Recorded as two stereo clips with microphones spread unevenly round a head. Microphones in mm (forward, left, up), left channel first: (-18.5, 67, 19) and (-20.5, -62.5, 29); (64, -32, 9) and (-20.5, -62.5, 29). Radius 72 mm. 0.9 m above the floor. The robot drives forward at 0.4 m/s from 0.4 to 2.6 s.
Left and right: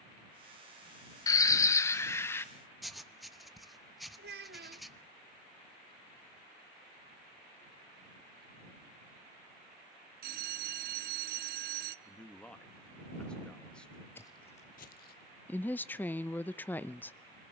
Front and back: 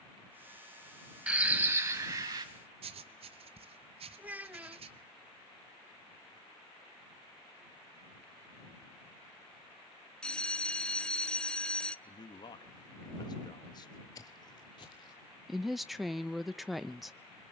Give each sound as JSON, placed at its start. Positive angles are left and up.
{"t": 1.3, "sound": "a bird", "azimuth_deg": 145, "distance_m": 0.8}
{"t": 2.8, "sound": "writing", "azimuth_deg": 180, "distance_m": 1.1}
{"t": 4.2, "sound": "a child speaking", "azimuth_deg": -85, "distance_m": 1.0}
{"t": 10.2, "sound": "a bell", "azimuth_deg": -65, "distance_m": 0.8}
{"t": 12.1, "sound": "a man speaking", "azimuth_deg": 10, "distance_m": 1.4}
{"t": 14.2, "sound": "footsteps", "azimuth_deg": 20, "distance_m": 0.9}
{"t": 15.5, "sound": "a woman speaking", "azimuth_deg": 75, "distance_m": 0.7}